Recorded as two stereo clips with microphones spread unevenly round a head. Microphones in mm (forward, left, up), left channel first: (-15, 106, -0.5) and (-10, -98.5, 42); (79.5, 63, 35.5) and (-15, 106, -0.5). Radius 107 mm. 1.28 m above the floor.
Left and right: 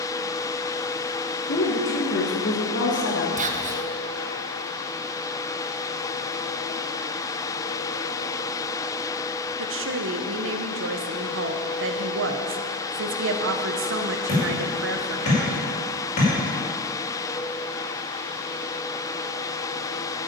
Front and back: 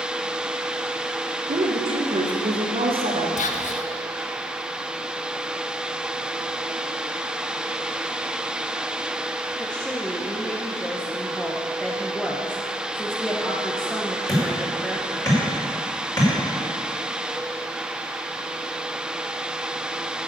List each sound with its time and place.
1.5 s a woman speaking: 130° left, 1.2 m
3.4 s whispering: 30° right, 1.0 m
9.6 s a woman speaking: 115° right, 1.0 m
14.3 s hammering: 30° left, 5 m